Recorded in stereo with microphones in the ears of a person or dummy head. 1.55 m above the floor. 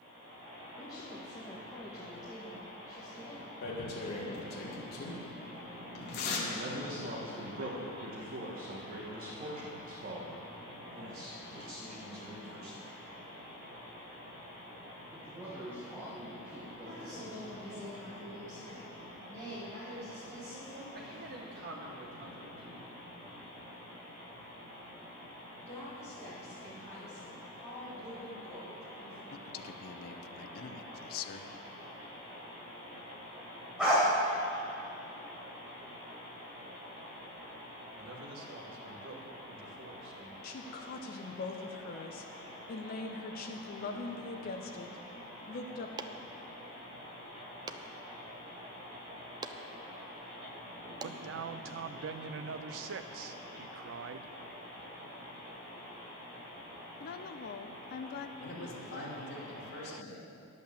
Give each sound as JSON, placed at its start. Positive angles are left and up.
{"t": 0.8, "sound": "a woman speaking", "side_deg": 20, "distance_m": 1.3}
{"t": 3.6, "sound": "tearing paper", "side_deg": 60, "distance_m": 1.8}
{"t": 6.5, "sound": "a man speaking", "side_deg": -50, "distance_m": 1.7}
{"t": 10.9, "sound": "a man speaking", "side_deg": -55, "distance_m": 4.0}
{"t": 15.1, "sound": "a man speaking", "side_deg": -10, "distance_m": 1.4}
{"t": 16.8, "sound": "a woman speaking", "side_deg": -45, "distance_m": 4.0}
{"t": 20.9, "sound": "a man speaking", "side_deg": -65, "distance_m": 2.5}
{"t": 25.6, "sound": "a woman speaking", "side_deg": 15, "distance_m": 4.5}
{"t": 29.3, "sound": "a man speaking", "side_deg": 60, "distance_m": 0.8}
{"t": 33.8, "sound": "a dog barking", "side_deg": -5, "distance_m": 3.5}
{"t": 38.0, "sound": "a man speaking", "side_deg": -75, "distance_m": 2.0}
{"t": 40.4, "sound": "a woman speaking", "side_deg": 55, "distance_m": 1.0}
{"t": 46.0, "sound": "chopping", "side_deg": -25, "distance_m": 0.6}
{"t": 51.0, "sound": "a man speaking", "side_deg": -75, "distance_m": 0.6}
{"t": 57.0, "sound": "a woman speaking", "side_deg": 55, "distance_m": 0.6}
{"t": 58.4, "sound": "a man speaking", "side_deg": 75, "distance_m": 2.5}